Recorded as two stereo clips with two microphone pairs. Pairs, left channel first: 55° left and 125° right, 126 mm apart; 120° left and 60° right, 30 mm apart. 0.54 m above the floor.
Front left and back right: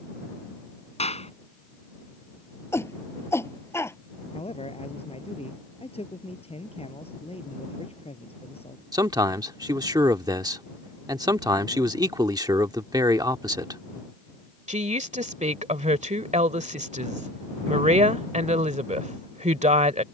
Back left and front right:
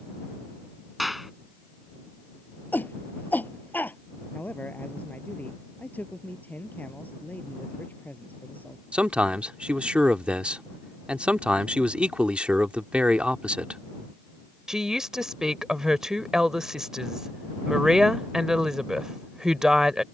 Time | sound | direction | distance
1.0 | a clap | 25° left | ?
2.7 | a shout | 125° left | ?
4.3 | a man speaking | 95° left | ?
8.9 | a man speaking | 80° right | ?
14.7 | a woman speaking | 130° right | ?